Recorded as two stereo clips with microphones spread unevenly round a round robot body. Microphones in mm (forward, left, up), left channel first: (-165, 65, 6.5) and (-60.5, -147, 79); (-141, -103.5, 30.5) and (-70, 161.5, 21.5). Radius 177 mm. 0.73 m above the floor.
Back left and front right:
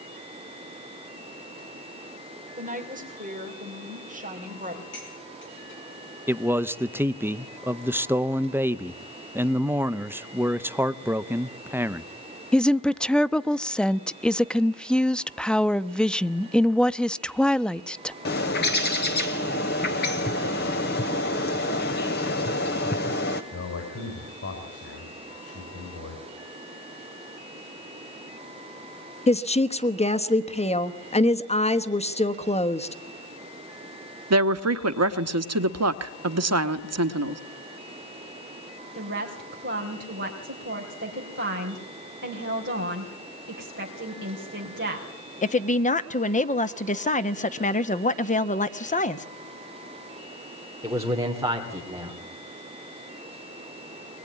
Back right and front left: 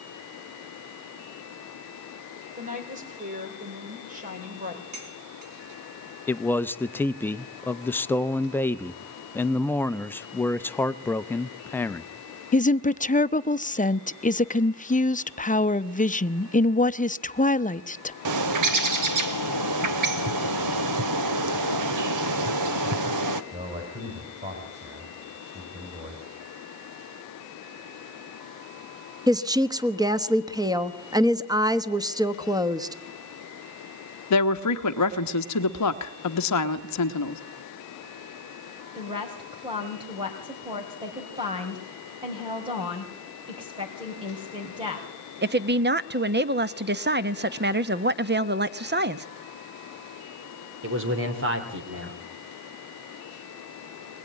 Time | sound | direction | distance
2.6 | a woman speaking | 5° left | 3 m
4.9 | cutlery clinking | 65° left | 5 m
6.3 | a man speaking | straight behind | 0.7 m
12.5 | a woman speaking | 170° right | 0.7 m
18.2 | a bird | 45° left | 0.8 m
23.5 | a man speaking | 130° left | 5.5 m
29.3 | a woman speaking | 145° left | 1.2 m
34.3 | a woman speaking | 90° right | 1.1 m
39.0 | a woman speaking | straight ahead | 3.5 m
45.4 | a woman speaking | 110° left | 0.8 m
50.8 | a man speaking | 20° left | 2.5 m